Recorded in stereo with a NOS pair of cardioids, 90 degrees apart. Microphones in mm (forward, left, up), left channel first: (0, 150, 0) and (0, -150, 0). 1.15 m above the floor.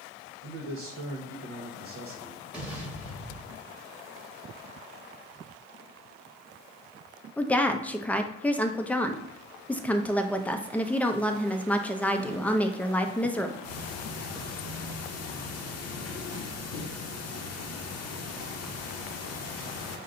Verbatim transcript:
Under this stern economic necessity. "Oh, Dad," she cried, "here's Uncle John, who's come to live with us, and if you don't love him as much as I do, I'll make your life miserable."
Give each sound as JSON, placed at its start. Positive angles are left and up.
{"t": 0.4, "sound": "a man speaking", "azimuth_deg": -50, "distance_m": 1.1}
{"t": 2.5, "sound": "an explosion", "azimuth_deg": -5, "distance_m": 1.6}
{"t": 7.4, "sound": "a woman speaking", "azimuth_deg": 5, "distance_m": 0.6}
{"t": 13.6, "sound": "ticking", "azimuth_deg": 55, "distance_m": 0.7}